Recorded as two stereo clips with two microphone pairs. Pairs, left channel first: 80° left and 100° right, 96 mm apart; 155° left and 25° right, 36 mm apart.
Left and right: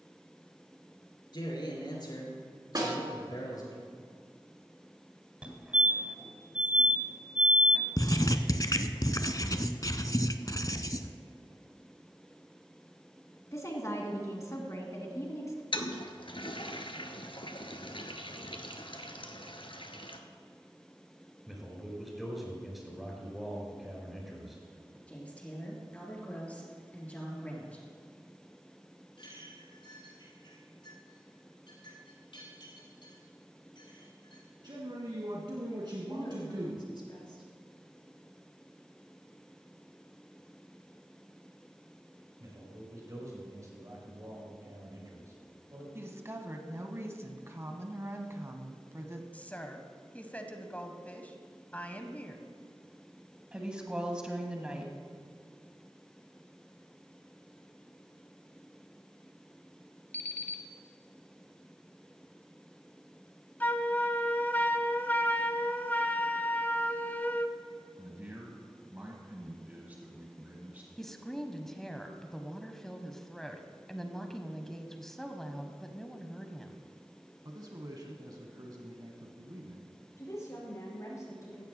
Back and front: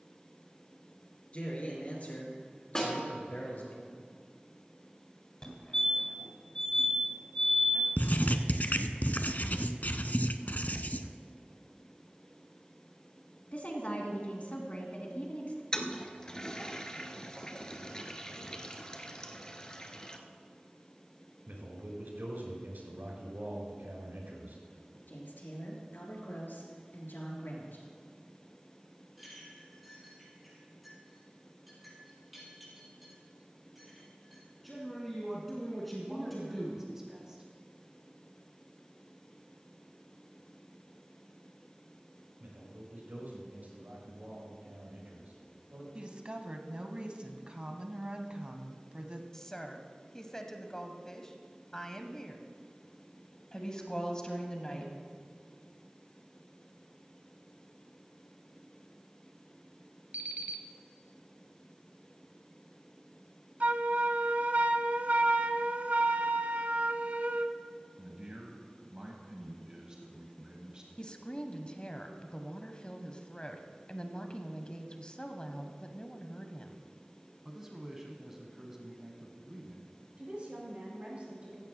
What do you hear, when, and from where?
1.3 s a man speaking: 105° left, 4 m; by 3.8 s 120° left, 5 m
2.8 s a snare drum: 135° right, 3 m
5.4 s a fire alarm: 160° right, 2 m
8.0 s writing: 120° left, 0.6 m
13.5 s a woman speaking: 125° left, 2.5 m
15.7 s a toilet flushing: 85° left, 1.0 m
21.5 s a man speaking: 10° right, 4 m
25.1 s a woman speaking: 155° left, 3.5 m
29.2 s a clink: 60° left, 5.5 m
34.6 s a man speaking: 115° right, 2 m
36.1 s a woman speaking: 50° left, 4 m
42.4 s a man speaking: 50° right, 4.5 m
46.0 s a woman speaking: 60° right, 1.3 m
49.3 s a woman speaking: 105° left, 1.0 m
53.5 s a woman speaking: 170° right, 1.5 m
60.1 s an alarm clock: 10° left, 1.5 m
63.6 s a flute: 15° left, 0.6 m
68.0 s a man speaking: 50° right, 1.4 m
71.0 s a woman speaking: 160° left, 1.0 m
77.5 s a man speaking: 95° right, 1.4 m
80.2 s a woman speaking: 25° left, 5.5 m